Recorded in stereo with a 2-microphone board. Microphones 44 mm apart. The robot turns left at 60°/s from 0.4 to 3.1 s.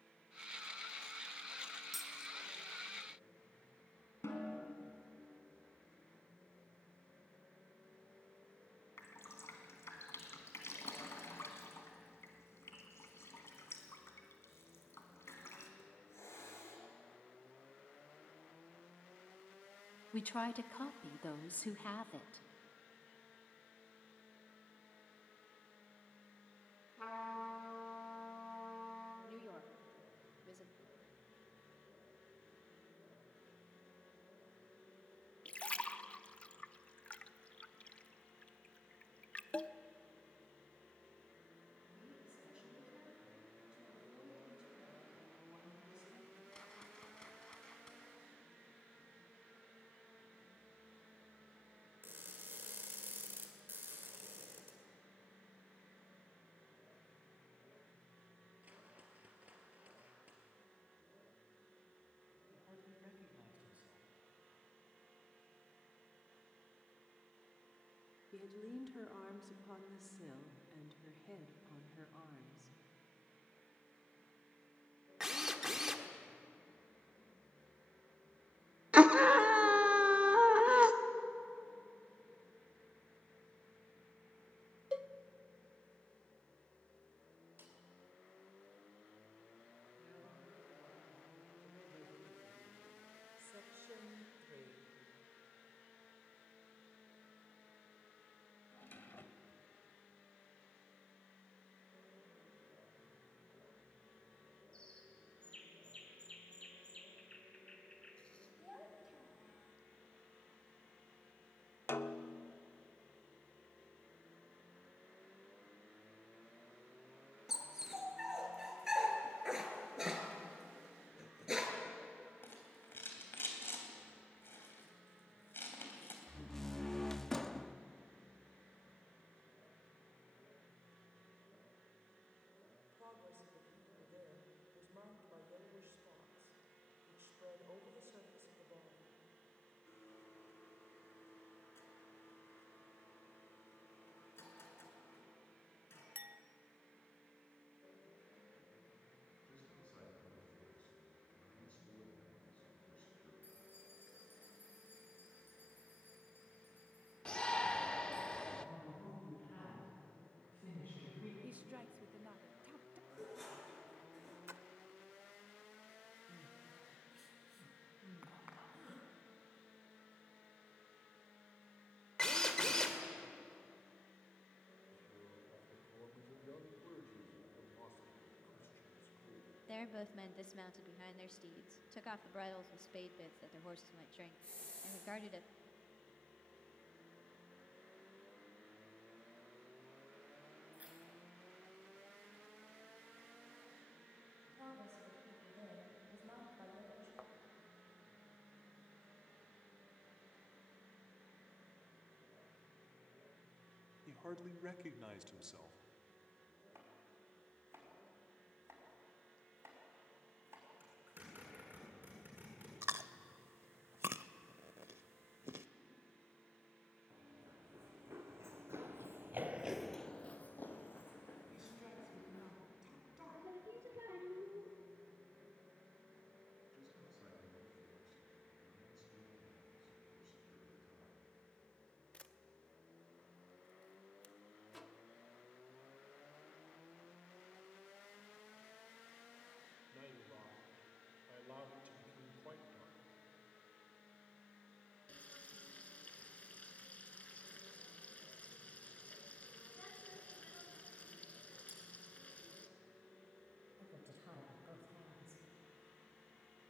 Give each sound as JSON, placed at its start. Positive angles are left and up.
{"t": 1.9, "sound": "a dropped coin", "side_deg": 0, "distance_m": 1.7}
{"t": 4.2, "sound": "a snare drum", "side_deg": 85, "distance_m": 3.5}
{"t": 9.0, "sound": "dripping", "side_deg": 80, "distance_m": 2.5}
{"t": 15.8, "sound": "a hiss", "side_deg": 90, "distance_m": 3.5}
{"t": 20.1, "sound": "a woman speaking", "side_deg": 40, "distance_m": 0.7}
{"t": 27.0, "sound": "a trumpet", "side_deg": 15, "distance_m": 4.5}
{"t": 29.2, "sound": "a woman speaking", "side_deg": 5, "distance_m": 1.3}
{"t": 35.5, "sound": "a splash", "side_deg": 30, "distance_m": 0.6}
{"t": 41.9, "sound": "a woman speaking", "side_deg": -20, "distance_m": 4.5}
{"t": 46.5, "sound": "a whoosh", "side_deg": 20, "distance_m": 2.5}
{"t": 52.0, "sound": "crushing", "side_deg": -55, "distance_m": 3.0}
{"t": 58.6, "sound": "a whoosh", "side_deg": -35, "distance_m": 3.0}
{"t": 62.5, "sound": "a man speaking", "side_deg": -35, "distance_m": 4.5}
{"t": 68.3, "sound": "a woman speaking", "side_deg": 5, "distance_m": 1.1}
{"t": 75.2, "sound": "a drill", "side_deg": -10, "distance_m": 1.3}
{"t": 78.9, "sound": "a scream", "side_deg": -30, "distance_m": 0.7}
{"t": 84.9, "sound": "a cowbell", "side_deg": -25, "distance_m": 0.6}
{"t": 87.6, "sound": "a snare drum", "side_deg": -55, "distance_m": 3.0}
{"t": 90.0, "sound": "a woman speaking", "side_deg": 25, "distance_m": 5.5}
{"t": 91.6, "sound": "a man speaking", "side_deg": 40, "distance_m": 2.5}
{"t": 93.4, "sound": "a woman speaking", "side_deg": -65, "distance_m": 2.0}
{"t": 98.7, "sound": "a drawer", "side_deg": 50, "distance_m": 1.3}
{"t": 104.7, "sound": "a bird", "side_deg": 25, "distance_m": 3.0}
{"t": 108.6, "sound": "a child speaking", "side_deg": -15, "distance_m": 2.5}
{"t": 111.9, "sound": "a snare drum", "side_deg": 60, "distance_m": 0.7}
{"t": 117.5, "sound": "a dog barking", "side_deg": -15, "distance_m": 3.0}
{"t": 122.4, "sound": "a rattle", "side_deg": 60, "distance_m": 3.5}
{"t": 126.3, "sound": "a door slam", "side_deg": 10, "distance_m": 0.7}
{"t": 132.9, "sound": "a woman speaking", "side_deg": -65, "distance_m": 2.5}
{"t": 139.9, "sound": "a blender", "side_deg": 65, "distance_m": 3.5}
{"t": 146.2, "sound": "a clink", "side_deg": -45, "distance_m": 0.6}
{"t": 149.5, "sound": "a man speaking", "side_deg": 30, "distance_m": 7.0}
{"t": 153.4, "sound": "keys jangling", "side_deg": 50, "distance_m": 6.0}
{"t": 157.2, "sound": "a shout", "side_deg": 25, "distance_m": 1.3}
{"t": 158.6, "sound": "a woman speaking", "side_deg": 50, "distance_m": 8.0}
{"t": 161.4, "sound": "a woman speaking", "side_deg": -35, "distance_m": 0.8}
{"t": 163.1, "sound": "dishes clattering", "side_deg": 5, "distance_m": 6.0}
{"t": 164.5, "sound": "a splash", "side_deg": -75, "distance_m": 0.6}
{"t": 166.3, "sound": "crying", "side_deg": 0, "distance_m": 4.0}
{"t": 168.2, "sound": "a crack", "side_deg": -30, "distance_m": 5.0}
{"t": 172.2, "sound": "a drill", "side_deg": 20, "distance_m": 2.0}
{"t": 174.9, "sound": "a man speaking", "side_deg": 65, "distance_m": 2.5}
{"t": 179.7, "sound": "a woman speaking", "side_deg": 20, "distance_m": 0.6}
{"t": 184.4, "sound": "a hiss", "side_deg": 30, "distance_m": 9.0}
{"t": 190.7, "sound": "keys jangling", "side_deg": -35, "distance_m": 6.5}
{"t": 194.5, "sound": "a woman speaking", "side_deg": -65, "distance_m": 4.0}
{"t": 197.2, "sound": "a thud", "side_deg": -5, "distance_m": 1.3}
{"t": 204.1, "sound": "a man speaking", "side_deg": -15, "distance_m": 0.9}
{"t": 206.8, "sound": "chopping", "side_deg": -70, "distance_m": 5.0}
{"t": 210.8, "sound": "a zipper", "side_deg": -45, "distance_m": 8.5}
{"t": 212.8, "sound": "chewing", "side_deg": -75, "distance_m": 0.6}
{"t": 217.1, "sound": "running footsteps", "side_deg": -75, "distance_m": 4.0}
{"t": 221.5, "sound": "a woman speaking", "side_deg": -15, "distance_m": 6.0}
{"t": 223.3, "sound": "singing", "side_deg": -75, "distance_m": 1.9}
{"t": 226.7, "sound": "a man speaking", "side_deg": -5, "distance_m": 6.5}
{"t": 232.1, "sound": "a camera shutter", "side_deg": 30, "distance_m": 0.8}
{"t": 234.7, "sound": "a microwave", "side_deg": 0, "distance_m": 1.0}
{"t": 239.9, "sound": "a man speaking", "side_deg": -30, "distance_m": 3.0}
{"t": 245.1, "sound": "frying", "side_deg": 35, "distance_m": 1.2}
{"t": 251.7, "sound": "cutlery clinking", "side_deg": -35, "distance_m": 7.5}
{"t": 253.8, "sound": "a woman speaking", "side_deg": -75, "distance_m": 2.5}